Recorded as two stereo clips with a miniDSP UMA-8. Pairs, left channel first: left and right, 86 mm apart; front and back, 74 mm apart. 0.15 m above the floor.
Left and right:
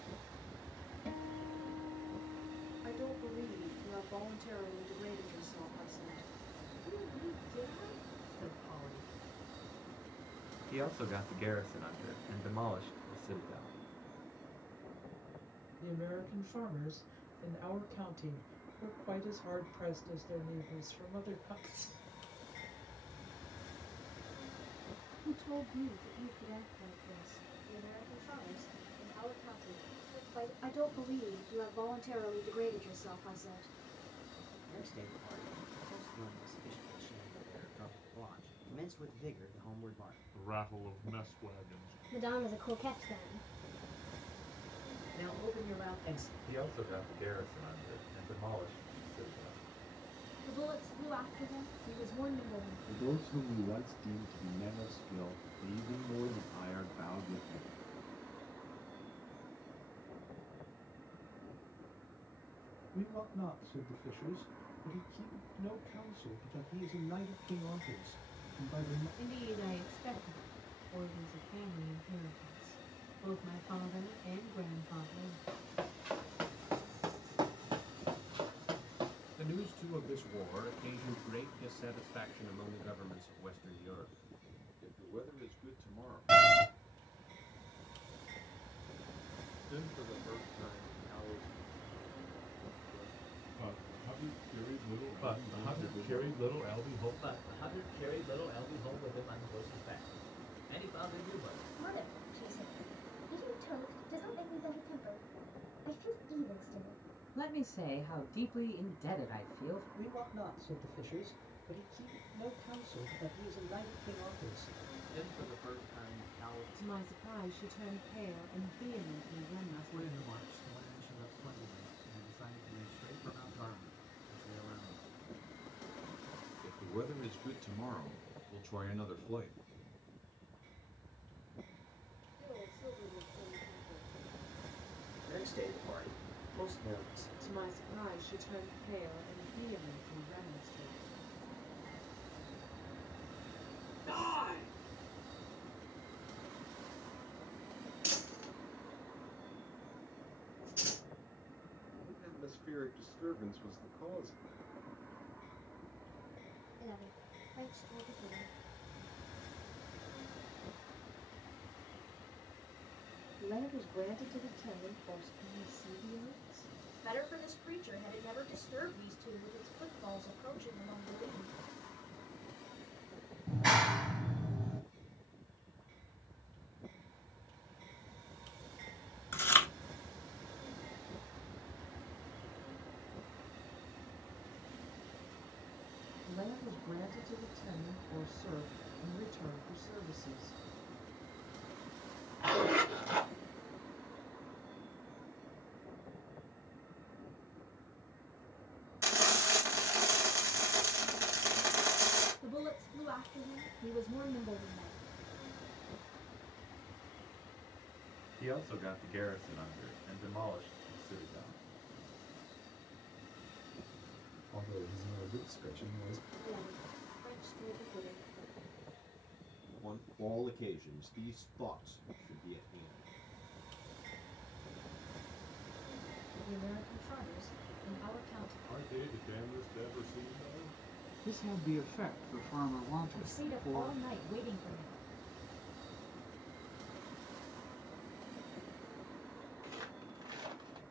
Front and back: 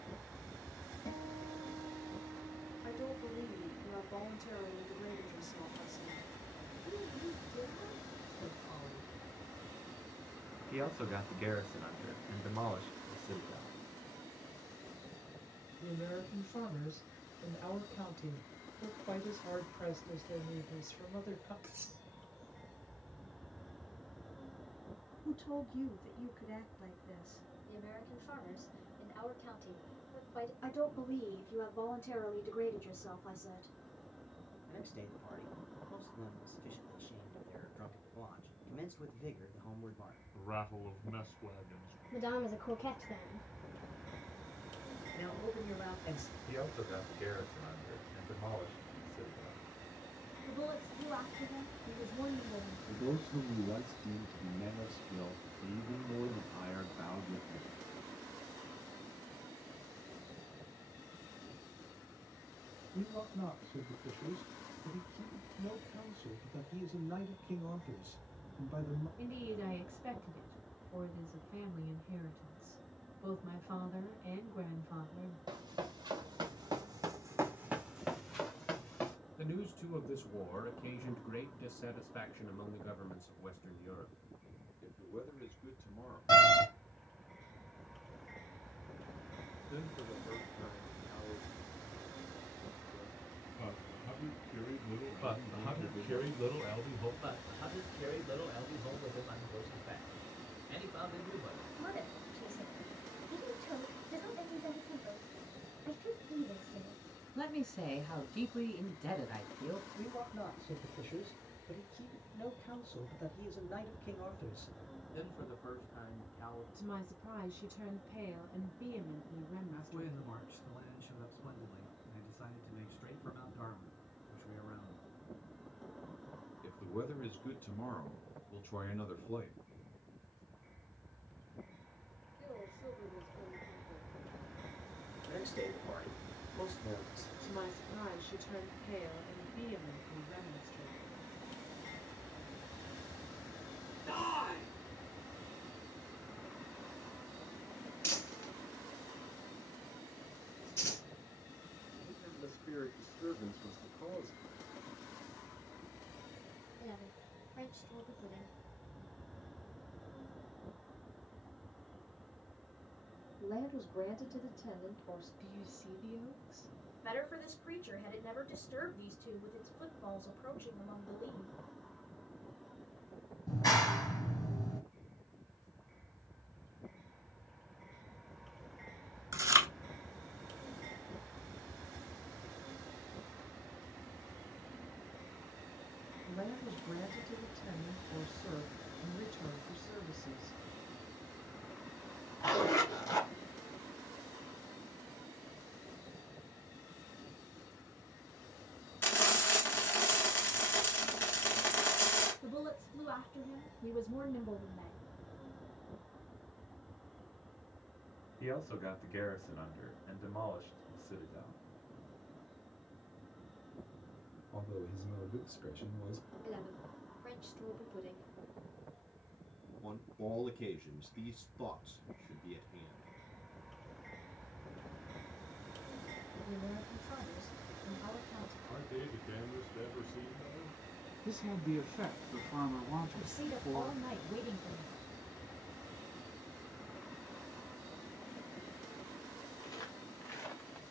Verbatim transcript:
I don't believe you have voluntarily degraded yourself, Hudson. Oh, you dare? Said Polly. He also got the garrison under and demolished the citadel. The American farmers in our county were quite as hard-pressed as their neighbors from other countries. Who told you that you could act like this? The American farmers in our county were quite... I don't believe you have voluntarily degraded yourself, I said. The next day the party, most of whom was sufficiently ashamed of their drunken debauch, commenced with vigor the homeward march. The rattle of mess wagons. Madame is a coquette, then. Now open your mouth and... He also got the garrison under and demolished the citadel. The bullets flew after him. He was more nimble. For those whom we once deemed to be men of skill, the evening morn and ire bowed with him. We wot not, said the fishers, that he keepeth no counsel, but that he is a knight of King Arthur's, and by the... Indeed, I expected it, for it is a family inheritance. Both my father and grandfather... The news, too, of this war occasioned great dissatisfaction among the governments of Western Europe. If the weather is good tomorrow... Then for the first time the cows moved out of the loft. But, but the hundred carried little Albie home hundred carried my... little Albie home. But the hundred carried little Albie home within my horse's back. And he found a new mother. Mother, she said, eating toast does not make me better tempered. I feel evil still. Let me say how deeply indebted I feel. We wot not, said the fishers, but he keepeth no counsel, but that he is a knight of King Arthur's. Then for the first time the cow... To my surprise she turned pale and vehemently remonstrated. Halfway in the march the land shut up splendidly, and I decided to make straight for Mount Darwin, country around. If the weather is good tomorrow, we'll try another flight. Still, Silver was unconquered. Next day the party, most nervous. To my surprise she turned pale and vehemently remonstrated. Die! What atmospheric disturbance was the cause of it? Eleven. French straw for pudding. Land was granted to the tenant or... Do you see the oaks? Better for this creature had it never disturbed these two with its footfalls approaching among the leaves. Land was granted to the tenant or serf in return for services. The bullets flew after him. He was more nimble than they. He also got the garrison under and demolished the citadel. Although his mode of expression was... Eleven. French straw for pudding. On all occasions, these thoughts should be at hand. The American farmers in our county... Aren't they the damnedest ever seen, though? This had the effect the farmer wanted. I stayed up for... all night waiting for him.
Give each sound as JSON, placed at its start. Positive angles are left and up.
{"t": 1.1, "sound": "a guitar", "azimuth_deg": -10, "distance_m": 1.7}
{"t": 2.8, "sound": "a woman speaking", "azimuth_deg": -15, "distance_m": 2.0}
{"t": 6.8, "sound": "a woman speaking", "azimuth_deg": 10, "distance_m": 1.5}
{"t": 10.7, "sound": "a man speaking", "azimuth_deg": -135, "distance_m": 1.0}
{"t": 15.8, "sound": "a woman speaking", "azimuth_deg": -45, "distance_m": 2.0}
{"t": 21.6, "sound": "cutlery clinking", "azimuth_deg": -140, "distance_m": 0.9}
{"t": 25.2, "sound": "a woman speaking", "azimuth_deg": -70, "distance_m": 1.7}
{"t": 27.7, "sound": "a woman speaking", "azimuth_deg": -55, "distance_m": 2.0}
{"t": 30.6, "sound": "a woman speaking", "azimuth_deg": 15, "distance_m": 1.3}
{"t": 34.7, "sound": "a man speaking", "azimuth_deg": 30, "distance_m": 1.2}
{"t": 40.3, "sound": "a man speaking", "azimuth_deg": 35, "distance_m": 1.1}
{"t": 42.1, "sound": "a woman speaking", "azimuth_deg": -30, "distance_m": 1.5}
{"t": 45.1, "sound": "a man speaking", "azimuth_deg": -45, "distance_m": 2.0}
{"t": 46.5, "sound": "a man speaking", "azimuth_deg": -75, "distance_m": 1.5}
{"t": 50.5, "sound": "a woman speaking", "azimuth_deg": 160, "distance_m": 1.3}
{"t": 52.9, "sound": "a man speaking", "azimuth_deg": 130, "distance_m": 1.0}
{"t": 62.9, "sound": "a man speaking", "azimuth_deg": 135, "distance_m": 2.0}
{"t": 69.2, "sound": "a woman speaking", "azimuth_deg": 155, "distance_m": 1.9}
{"t": 75.5, "sound": "running footsteps", "azimuth_deg": 175, "distance_m": 1.4}
{"t": 79.4, "sound": "a man speaking", "azimuth_deg": 15, "distance_m": 2.0}
{"t": 84.8, "sound": "a man speaking", "azimuth_deg": -35, "distance_m": 1.7}
{"t": 86.3, "sound": "a door slam", "azimuth_deg": -10, "distance_m": 2.0}
{"t": 89.7, "sound": "a man speaking", "azimuth_deg": 5, "distance_m": 1.8}
{"t": 93.6, "sound": "a man speaking", "azimuth_deg": -60, "distance_m": 2.5}
{"t": 95.2, "sound": "a man speaking", "azimuth_deg": -120, "distance_m": 1.5}
{"t": 97.2, "sound": "a man speaking", "azimuth_deg": 125, "distance_m": 1.8}
{"t": 101.8, "sound": "a woman speaking", "azimuth_deg": 130, "distance_m": 1.8}
{"t": 107.3, "sound": "a man speaking", "azimuth_deg": 80, "distance_m": 1.6}
{"t": 110.0, "sound": "a man speaking", "azimuth_deg": -50, "distance_m": 2.0}
{"t": 115.1, "sound": "a man speaking", "azimuth_deg": -5, "distance_m": 1.3}
{"t": 116.7, "sound": "a woman speaking", "azimuth_deg": 145, "distance_m": 1.2}
{"t": 119.7, "sound": "a man speaking", "azimuth_deg": 45, "distance_m": 1.4}
{"t": 126.6, "sound": "a man speaking", "azimuth_deg": 20, "distance_m": 1.1}
{"t": 132.4, "sound": "a woman speaking", "azimuth_deg": -55, "distance_m": 2.0}
{"t": 135.3, "sound": "a man speaking", "azimuth_deg": -50, "distance_m": 2.0}
{"t": 137.4, "sound": "a woman speaking", "azimuth_deg": -60, "distance_m": 1.6}
{"t": 144.1, "sound": "a shout", "azimuth_deg": 55, "distance_m": 1.5}
{"t": 148.0, "sound": "crumpling", "azimuth_deg": -40, "distance_m": 1.8}
{"t": 152.0, "sound": "a man speaking", "azimuth_deg": -25, "distance_m": 1.4}
{"t": 156.8, "sound": "a woman speaking", "azimuth_deg": -45, "distance_m": 1.6}
{"t": 163.4, "sound": "a woman speaking", "azimuth_deg": -5, "distance_m": 1.7}
{"t": 165.4, "sound": "a woman speaking", "azimuth_deg": 95, "distance_m": 1.6}
{"t": 167.0, "sound": "a woman speaking", "azimuth_deg": 45, "distance_m": 1.3}
{"t": 173.5, "sound": "a clap", "azimuth_deg": -10, "distance_m": 2.0}
{"t": 179.3, "sound": "chewing", "azimuth_deg": 145, "distance_m": 0.6}
{"t": 186.3, "sound": "a woman speaking", "azimuth_deg": -75, "distance_m": 2.0}
{"t": 192.4, "sound": "a zipper", "azimuth_deg": -30, "distance_m": 1.9}
{"t": 199.0, "sound": "frying", "azimuth_deg": -45, "distance_m": 1.3}
{"t": 202.4, "sound": "a woman speaking", "azimuth_deg": -25, "distance_m": 1.2}
{"t": 208.4, "sound": "a man speaking", "azimuth_deg": -5, "distance_m": 2.0}
{"t": 214.5, "sound": "a man speaking", "azimuth_deg": 15, "distance_m": 1.6}
{"t": 216.4, "sound": "a woman speaking", "azimuth_deg": 110, "distance_m": 1.5}
{"t": 219.8, "sound": "a man speaking", "azimuth_deg": 85, "distance_m": 1.5}
{"t": 226.4, "sound": "a woman speaking", "azimuth_deg": 170, "distance_m": 2.0}
{"t": 228.7, "sound": "a man speaking", "azimuth_deg": 60, "distance_m": 1.2}
{"t": 231.2, "sound": "a woman speaking", "azimuth_deg": 130, "distance_m": 1.1}
{"t": 233.1, "sound": "a woman speaking", "azimuth_deg": -120, "distance_m": 1.7}
{"t": 239.6, "sound": "footsteps", "azimuth_deg": -35, "distance_m": 1.5}